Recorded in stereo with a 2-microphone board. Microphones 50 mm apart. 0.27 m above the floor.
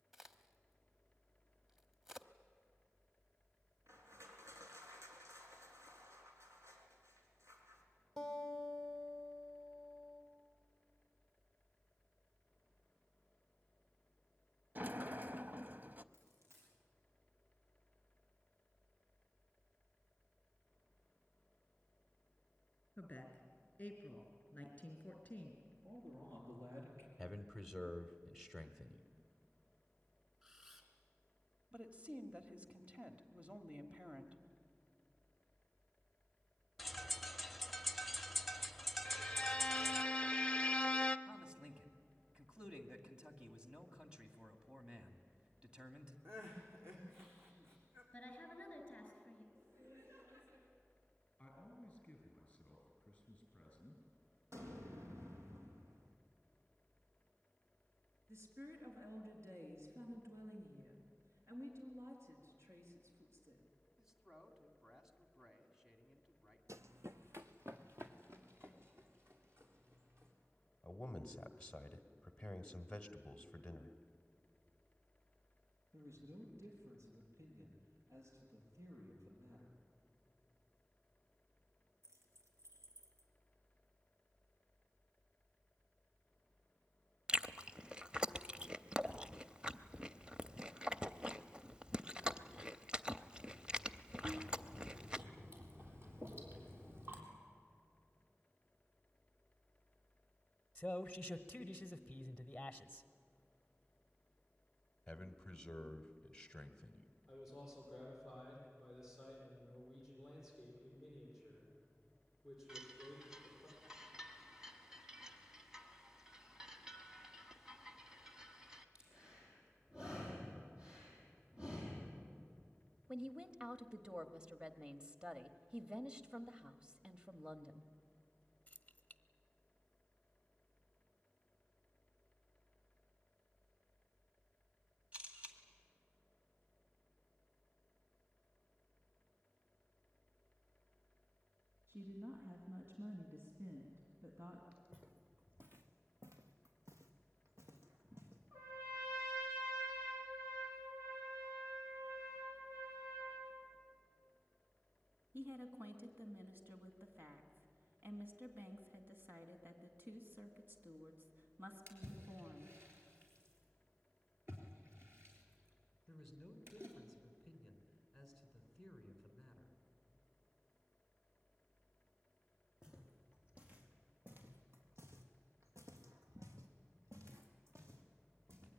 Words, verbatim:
Quebec, April nineteen fourteen. Father on the lad. Heaven preserve and strengthen you. But it seemed that his content was only apparent. Thomas Lincoln, concluding that Kentucky was no country for a poor man, determined. But I have another task for you. I always give myself a Christmas present. The spirit of elder days found a dwelling here, and we delighted to trace its footsteps. His throat and breast were gray, shading into bright. A woman sat beside it, preparing some vegetables for dinner. There is no difference of opinion as to the theory of the matter. So she shook two dishes of peas into the ashes. Heaven preserve and strengthen you. I was also gratified by the sight of the Norwegian landscape in miniature, which was great. When he went out of the door of Mister Redmayne's study, he vanished from the house and from London. She did not have much money to spend, but thought... He had acquainted the minister with the facts, and Mister Banks had decided that the two circuit stewards must be reformed. There was no difference of opinion as to the theory of the matter.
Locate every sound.
0.1 s a crack: 10° right (ahead or behind), 1.0 m
3.9 s crushing: 70° right (ahead or behind), 3.5 m
8.2 s a guitar: 10° left (ahead or behind), 3.5 m
14.8 s a sliding door: 40° right (ahead or behind), 0.6 m
16.1 s a dropped coin: 65° right (ahead or behind), 9 m
23.0 s a woman speaking: 25° left (ahead or behind), 4 m
25.8 s a man speaking: 75° right (ahead or behind), 5 m
27.2 s a man speaking: 5° right (ahead or behind), 0.9 m
30.4 s a camera shutter: 20° right (ahead or behind), 3 m
31.7 s a woman speaking: 25° right (ahead or behind), 1.4 m
36.8 s a bird: centre (ahead or behind), 0.8 m
39.0 s a violin: 15° left (ahead or behind), 0.6 m
41.3 s a man speaking: 20° right (ahead or behind), 2 m
46.2 s crying: 60° right (ahead or behind), 4.5 m
48.1 s a woman speaking: 20° left (ahead or behind), 4.5 m
49.5 s laughter: 70° right (ahead or behind), 4 m
51.4 s a man speaking: 20° left (ahead or behind), 4.5 m
54.5 s an explosion: 70° right (ahead or behind), 3 m
58.3 s a woman speaking: 70° right (ahead or behind), 4 m
64.0 s a man speaking: 5° right (ahead or behind), 2 m
66.7 s running footsteps: 75° right (ahead or behind), 0.7 m; by 70.3 s 55° right (ahead or behind), 5.5 m
70.8 s a man speaking: 15° left (ahead or behind), 1.4 m
75.9 s a man speaking: 75° right (ahead or behind), 6 m
82.0 s keys jangling: 70° right (ahead or behind), 3 m
87.3 s chewing: 20° right (ahead or behind), 0.6 m
94.2 s chewing: 50° right (ahead or behind), 3.5 m
96.2 s knocking: 75° right (ahead or behind), 5 m
100.8 s a man speaking: 10° left (ahead or behind), 1.0 m
105.1 s a man speaking: 15° left (ahead or behind), 1.4 m
107.3 s a man speaking: 5° right (ahead or behind), 10 m
112.7 s a chime: 10° right (ahead or behind), 1.5 m
119.0 s breathing: 20° right (ahead or behind), 6.5 m
123.1 s a woman speaking: 20° right (ahead or behind), 0.9 m
128.7 s keys jangling: 25° left (ahead or behind), 0.7 m
135.1 s a camera shutter: 25° right (ahead or behind), 1.9 m
141.9 s a woman speaking: 50° right (ahead or behind), 2 m
144.7 s footsteps: 30° right (ahead or behind), 2 m; by 148.4 s 50° right (ahead or behind), 3.5 m
148.5 s a trumpet: 55° right (ahead or behind), 9 m
155.3 s a woman speaking: 45° right (ahead or behind), 2.5 m
161.9 s a splash: 55° right (ahead or behind), 4 m
166.1 s a man speaking: 5° left (ahead or behind), 3.5 m
172.8 s footsteps: 20° right (ahead or behind), 5 m; by 178.7 s 60° right (ahead or behind), 5.5 m